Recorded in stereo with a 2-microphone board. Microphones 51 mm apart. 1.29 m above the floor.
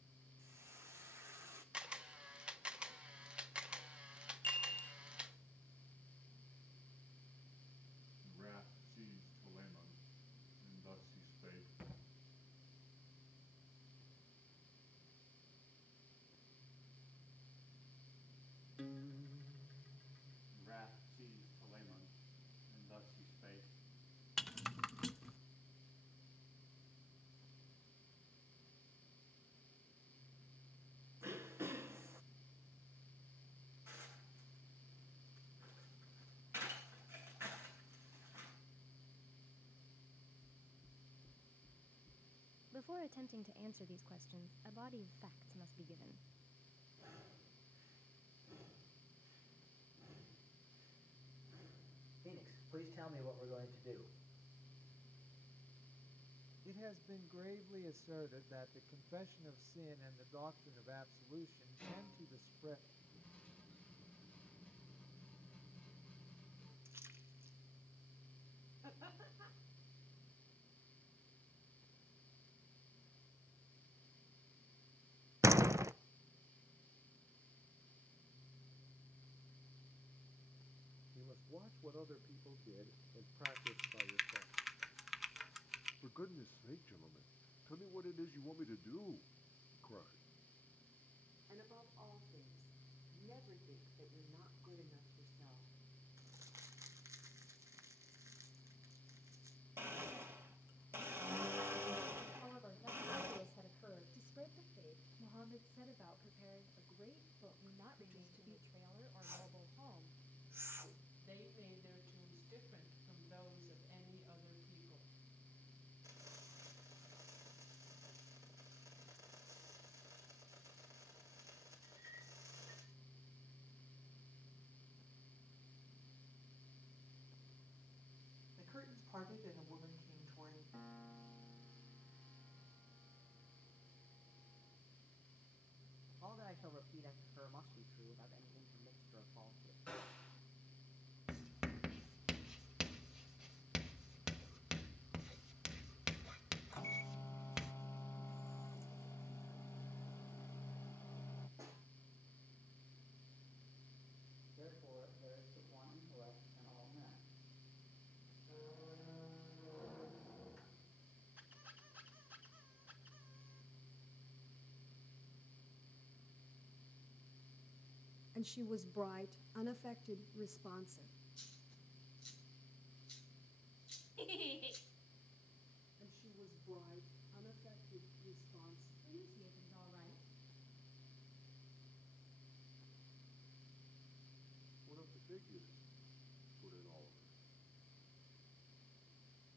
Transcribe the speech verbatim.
Wrath seized Telamon, and thus he spake. Wrath seized Telamon, and thus he spake. Before attempting to answer these questions, a body of facts must be given. Phoenix, please tell me what we're going to do. It has been gravely asserted that the confession of sin and the doctrine of absolution tend to the spread. You must watch what other people did and practice by yourself. For goodness sake, gentlemen, tell me what it is you want me to do, he cried. And above all things, never think that you're not good enough yourself. However, nothing miraculous had occurred. Despite the faith, Muhammad set about preparing a great book, not which was to be a trailer or mobile home. They made their tombs different from those of any other people. The curtains parted and a woman came toward me. All that I shall repeat after her must be true without any intermixture of falsehood. Therefore, there is but one intellect in all men. And she was bright, unaffected, responsive. And she was bright, unaffected, responsive. Will you see if it is all right? One of the figures, put in Oliver.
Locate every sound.
0.4 s frying: 55° right (ahead or behind), 1.8 m
1.7 s a camera shutter: 20° right (ahead or behind), 1.0 m
4.4 s a chime: 40° left (ahead or behind), 0.6 m
8.2 s a man speaking: 80° right, 8 m
11.8 s a thud: 30° right (ahead or behind), 7 m
18.8 s a guitar: 15° right (ahead or behind), 1.9 m
20.5 s a man speaking: 25° right (ahead or behind), 7 m
24.4 s a rattle: 5° left (ahead or behind), 0.6 m
31.2 s throat clearing: 55° right (ahead or behind), 0.8 m
33.9 s dishes clattering: 55° right (ahead or behind), 8.5 m
40.4 s knocking: 75° right (ahead or behind), 3 m
42.7 s a woman speaking: 45° right (ahead or behind), 0.5 m
47.0 s breathing: 75° right (ahead or behind), 3.5 m
52.2 s a man speaking: 70° right (ahead or behind), 9.5 m
56.6 s a man speaking: 65° right (ahead or behind), 0.9 m
61.8 s a rattle: 20° left (ahead or behind), 5.5 m
66.8 s a splash: 55° right (ahead or behind), 0.6 m
68.8 s laughter: 85° right, 4.5 m
75.4 s a door slam: 70° right (ahead or behind), 0.5 m
81.2 s a man speaking: 50° right (ahead or behind), 1.0 m
83.5 s typing on a keyboard: centre (ahead or behind), 0.9 m
86.0 s a man speaking: 35° left (ahead or behind), 0.9 m
91.5 s a woman speaking: 70° right (ahead or behind), 4.5 m
96.2 s crumpling: 70° right (ahead or behind), 1.2 m
99.8 s a blender: 55° right (ahead or behind), 2.5 m
102.4 s a woman speaking: 20° left (ahead or behind), 5.5 m
104.1 s a woman speaking: 25° right (ahead or behind), 3.5 m
107.6 s a woman speaking: 70° right (ahead or behind), 1.7 m
109.2 s a whoosh: 50° right (ahead or behind), 1.5 m
111.2 s a woman speaking: 45° right (ahead or behind), 8.5 m
116.0 s frying: 85° right, 5 m
121.8 s a clink: 65° right (ahead or behind), 3 m
128.6 s a woman speaking: 85° right, 9 m
130.7 s a piano: 25° right (ahead or behind), 3 m
136.2 s a man speaking: 65° right (ahead or behind), 1.3 m
139.9 s a gunshot: 15° left (ahead or behind), 5.5 m
141.3 s writing: 10° right (ahead or behind), 1.2 m
146.7 s a microwave: 60° left (ahead or behind), 0.7 m
151.6 s a snare drum: 80° right, 9.5 m
154.6 s a man speaking: 80° right, 9 m
158.5 s a squeak: 10° left (ahead or behind), 1.1 m
161.4 s a squeak: 35° right (ahead or behind), 2 m
168.3 s a woman speaking: 5° right (ahead or behind), 1.3 m
171.4 s a dropped coin: 10° left (ahead or behind), 5.5 m
174.2 s a giggle: 25° left (ahead or behind), 2.5 m
176.0 s a woman speaking: 55° right (ahead or behind), 2.5 m
179.0 s a woman speaking: 30° right (ahead or behind), 7 m
184.9 s a man speaking: 55° right (ahead or behind), 2.5 m